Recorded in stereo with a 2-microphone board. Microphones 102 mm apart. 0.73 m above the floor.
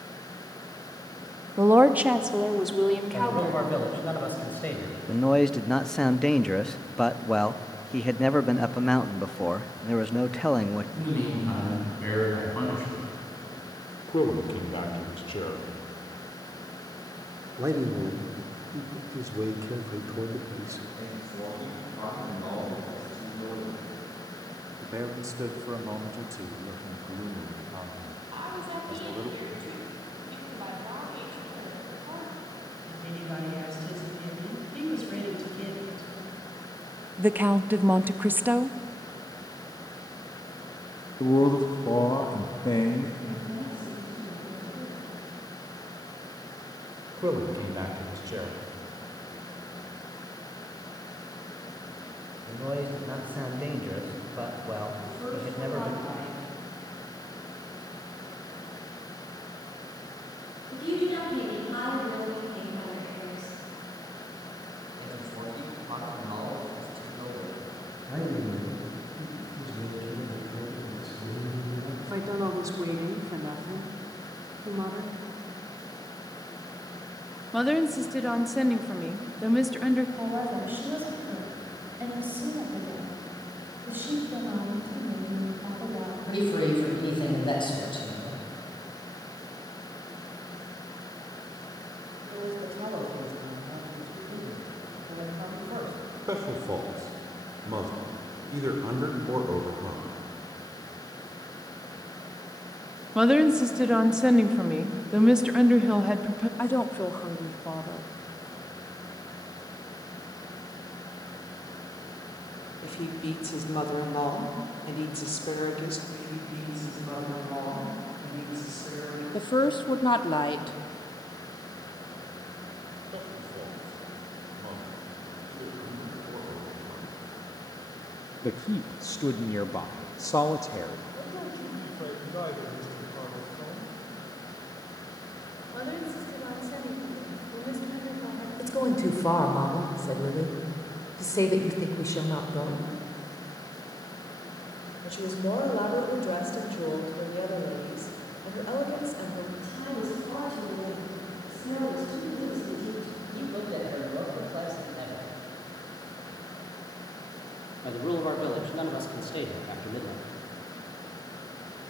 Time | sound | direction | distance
1.6 | a woman speaking | 30° right (ahead or behind) | 0.7 m
3.1 | a man speaking | 20° left (ahead or behind) | 3 m
5.1 | a man speaking | 5° left (ahead or behind) | 0.6 m
11.0 | a man speaking | 20° left (ahead or behind) | 6 m
14.1 | a man speaking | 60° left (ahead or behind) | 2.5 m
17.6 | a man speaking | 30° right (ahead or behind) | 1.8 m
21.0 | a man speaking | 40° left (ahead or behind) | 8.5 m
24.8 | a man speaking | 30° right (ahead or behind) | 1.5 m
28.3 | a woman speaking | 55° right (ahead or behind) | 4.5 m
32.9 | a woman speaking | 5° left (ahead or behind) | 5.5 m
37.2 | a woman speaking | 20° right (ahead or behind) | 0.6 m
41.2 | a man speaking | 45° left (ahead or behind) | 1.1 m
43.2 | a woman speaking | 20° left (ahead or behind) | 7 m
47.2 | a man speaking | 35° right (ahead or behind) | 3 m
52.5 | a man speaking | 20° right (ahead or behind) | 2.5 m
55.0 | a woman speaking | 5° left (ahead or behind) | 6 m
60.7 | a woman speaking | 45° left (ahead or behind) | 10 m
65.0 | a man speaking | 60° right (ahead or behind) | 5.5 m
68.1 | a man speaking | centre (ahead or behind) | 4 m
72.0 | a woman speaking | 35° right (ahead or behind) | 2 m
77.5 | a woman speaking | centre (ahead or behind) | 1.1 m
80.2 | a woman speaking | 20° right (ahead or behind) | 5 m
86.3 | a man speaking | 50° left (ahead or behind) | 5.5 m
92.3 | a man speaking | 80° right | 4 m
96.3 | a man speaking | 35° right (ahead or behind) | 1.9 m
103.2 | a woman speaking | 5° right (ahead or behind) | 1.2 m
106.6 | a woman speaking | 20° left (ahead or behind) | 1.0 m
112.8 | a woman speaking | 70° left (ahead or behind) | 2 m
116.1 | a woman speaking | 15° right (ahead or behind) | 9 m
119.3 | a woman speaking | 50° left (ahead or behind) | 1.0 m
123.1 | a man speaking | 65° right (ahead or behind) | 3.5 m
128.4 | a man speaking | 30° left (ahead or behind) | 0.6 m
131.2 | a man speaking | 40° left (ahead or behind) | 2.5 m
135.7 | a woman speaking | 35° left (ahead or behind) | 3 m
138.6 | a woman speaking | 35° left (ahead or behind) | 2.5 m
145.0 | a woman speaking | 75° left (ahead or behind) | 3 m
149.6 | a woman speaking | 75° left (ahead or behind) | 9.5 m
153.3 | a man speaking | 45° right (ahead or behind) | 3.5 m
157.8 | a man speaking | 65° left (ahead or behind) | 2 m